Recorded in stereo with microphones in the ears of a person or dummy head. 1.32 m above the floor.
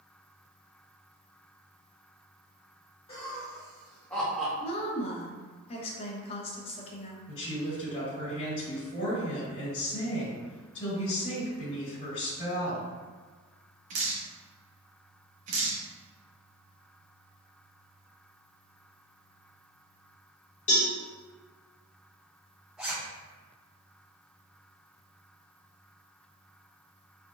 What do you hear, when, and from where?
3.1 s laughter: 35° left (ahead or behind), 1.9 m; by 4.5 s centre (ahead or behind), 1.6 m
4.6 s a woman speaking: 35° left (ahead or behind), 1.0 m
7.3 s a woman speaking: 45° left (ahead or behind), 1.7 m
13.9 s dripping: 35° right (ahead or behind), 0.9 m
20.7 s a cowbell: 45° left (ahead or behind), 1.1 m
22.8 s a zipper: centre (ahead or behind), 1.9 m